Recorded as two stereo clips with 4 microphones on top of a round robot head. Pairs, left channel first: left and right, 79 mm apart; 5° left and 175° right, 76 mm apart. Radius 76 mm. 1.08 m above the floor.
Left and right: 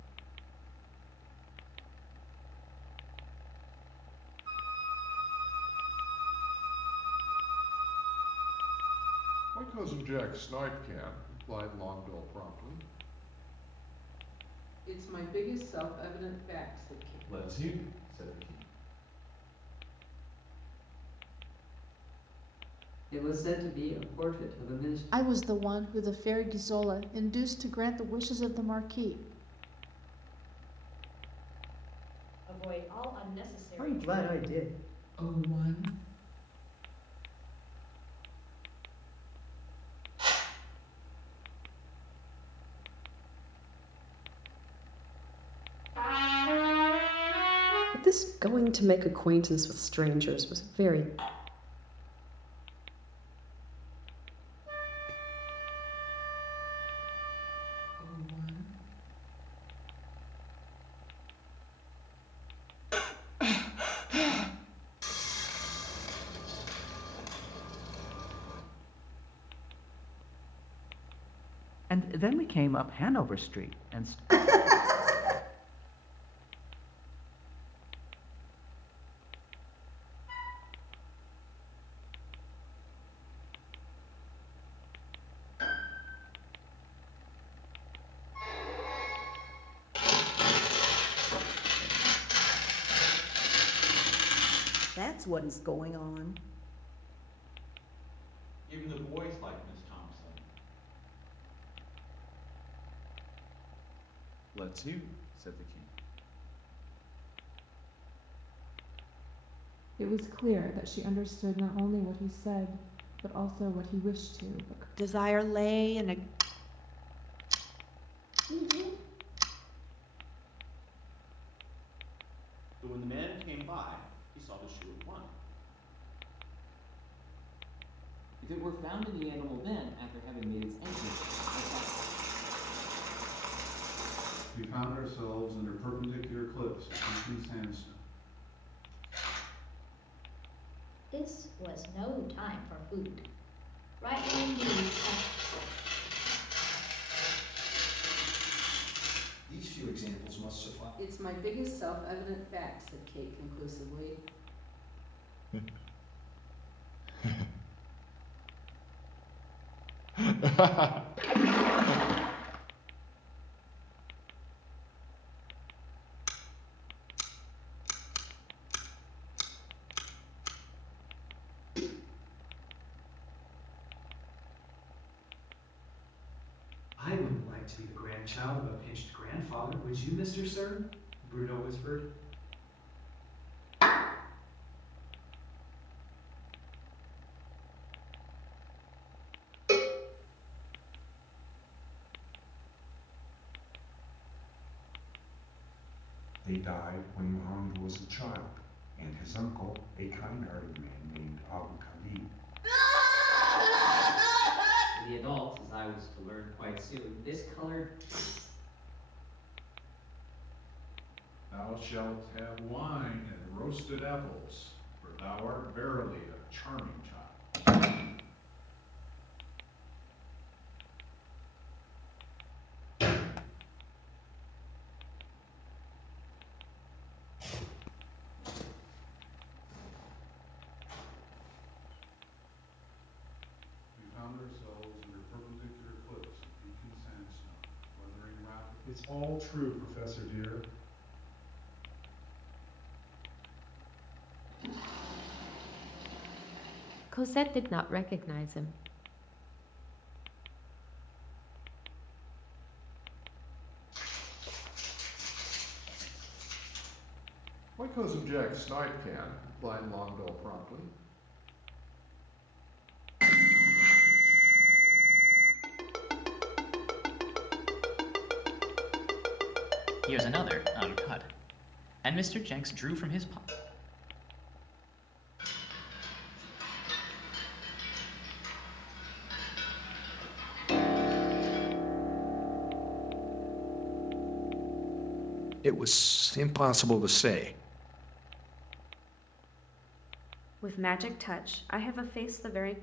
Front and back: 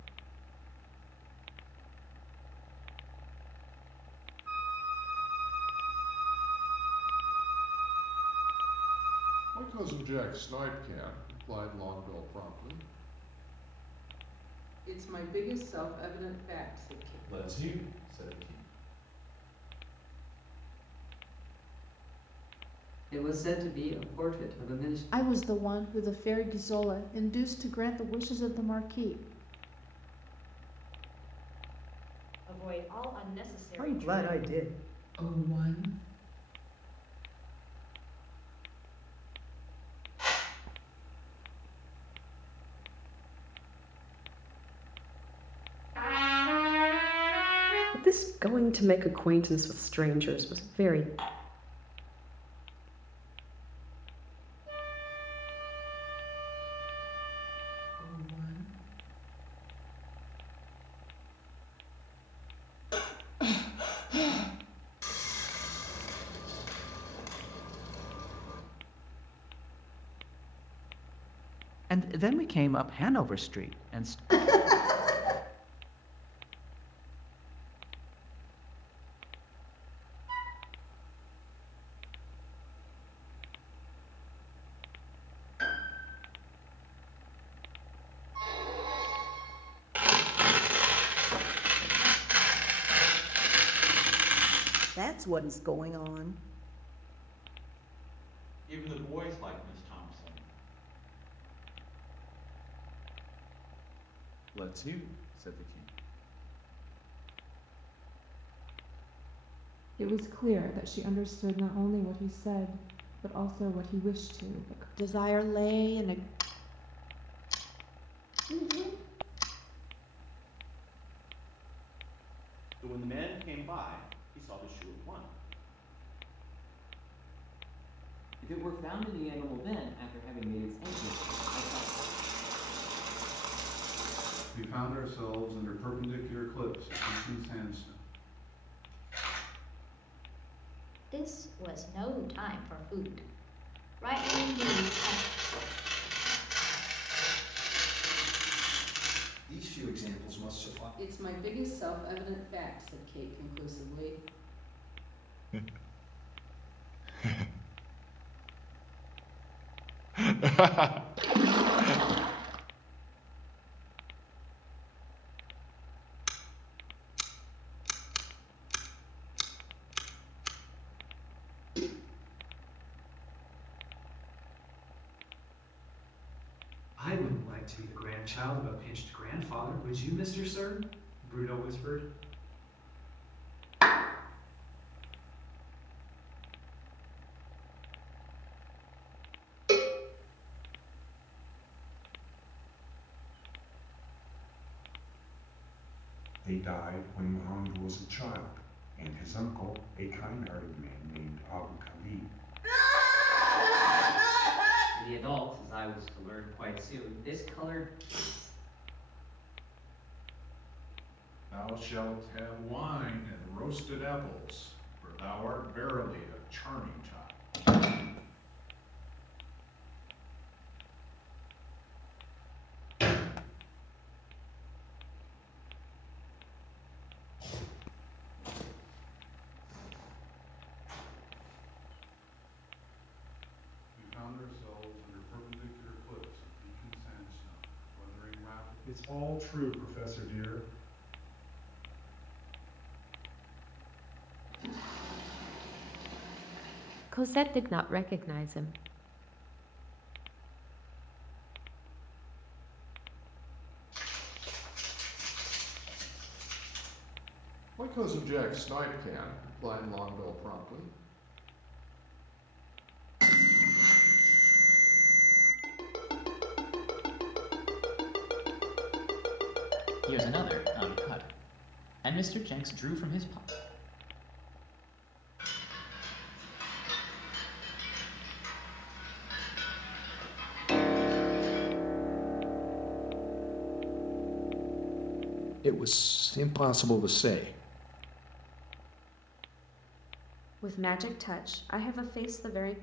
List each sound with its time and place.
4.5 s a flute: 110° right, 2.5 m
9.6 s a man speaking: 175° left, 2.5 m
14.9 s a woman speaking: 140° left, 3.5 m
17.3 s a man speaking: 170° left, 5 m
23.1 s a man speaking: 85° left, 8.5 m
25.1 s a woman speaking: 55° right, 0.9 m
32.5 s a woman speaking: 75° left, 3.5 m
33.8 s a man speaking: 135° left, 1.7 m
35.2 s a woman speaking: 110° left, 5.5 m
40.2 s a whoosh: 85° right, 1.6 m
46.0 s a trumpet: 110° left, 5 m
47.9 s a woman speaking: 115° right, 0.8 m
51.2 s dishes clattering: 85° left, 6.5 m
54.7 s a flute: 140° right, 3.5 m
58.0 s a woman speaking: 55° left, 8.5 m
62.9 s breathing: 10° left, 1.1 m
65.0 s sawing: 50° left, 1.8 m
71.9 s a man speaking: 95° left, 0.6 m
74.3 s laughter: 40° right, 0.6 m
80.3 s a flute: 170° left, 2 m
85.6 s a piano: 85° left, 9 m
88.3 s a squeak: 170° left, 0.8 m
90.0 s tearing paper: 115° left, 1.1 m
95.0 s a woman speaking: 140° left, 0.9 m
98.7 s a woman speaking: 95° left, 9 m
104.5 s a man speaking: 45° left, 1.5 m
110.0 s a woman speaking: 135° right, 0.7 m
115.0 s a woman speaking: straight ahead, 1.0 m
116.4 s scissors: 50° right, 0.6 m
118.5 s a child speaking: 90° right, 1.2 m
122.8 s a man speaking: 115° right, 3 m
128.4 s a man speaking: 75° right, 1.6 m
130.8 s boiling: 150° right, 1.9 m
134.5 s a man speaking: 65° left, 9.5 m
136.9 s a camera shutter: 65° left, 8 m
141.1 s a woman speaking: 95° left, 3 m
144.2 s tearing paper: 95° left, 2.5 m
149.5 s a man speaking: 100° left, 8 m
151.0 s a woman speaking: 150° right, 3 m
155.5 s laughter: 95° left, 1.0 m
161.2 s a splash: 165° left, 0.8 m
166.3 s scissors: 85° left, 0.7 m
171.8 s a snare drum: straight behind, 4.5 m
177.0 s a man speaking: 100° left, 8.5 m
183.8 s a clap: 105° left, 5 m
189.7 s a cowbell: 140° right, 1.1 m
196.4 s a man speaking: 60° left, 5 m
202.6 s crying: 120° right, 2.5 m
204.9 s a man speaking: 75° left, 8.5 m
208.0 s a dropped coin: 160° right, 1.8 m
211.5 s a man speaking: 85° left, 7 m
217.5 s a door slam: 40° right, 1.2 m
223.0 s a thud: 75° left, 9 m
227.4 s footsteps: straight ahead, 1.6 m; by 231.6 s 95° left, 6.5 m
234.0 s a man speaking: 65° left, 6.5 m
238.8 s a man speaking: 55° left, 7.5 m
244.5 s a toilet flushing: 130° right, 3 m
247.1 s a woman speaking: 145° left, 0.6 m
253.9 s crumpling: 75° left, 9.5 m
257.8 s a man speaking: 145° right, 2 m
263.2 s an alarm: 165° right, 1.0 m
265.6 s a ringtone: 5° right, 1.3 m
270.1 s a man speaking: 5° left, 1.5 m
273.5 s a cowbell: 35° left, 2.5 m
275.4 s a chime: 60° left, 6 m
280.7 s a piano: 80° left, 1.4 m
285.6 s a man speaking: straight ahead, 0.6 m
290.6 s a woman speaking: 25° left, 1.2 m